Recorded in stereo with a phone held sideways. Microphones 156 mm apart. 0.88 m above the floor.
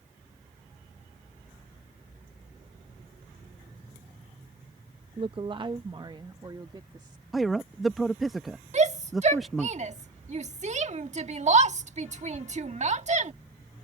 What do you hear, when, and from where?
5.2 s a woman speaking: 30° right (ahead or behind); by 7.2 s 25° right (ahead or behind)
7.3 s a man speaking: centre (ahead or behind)
8.7 s a shout: 45° right (ahead or behind)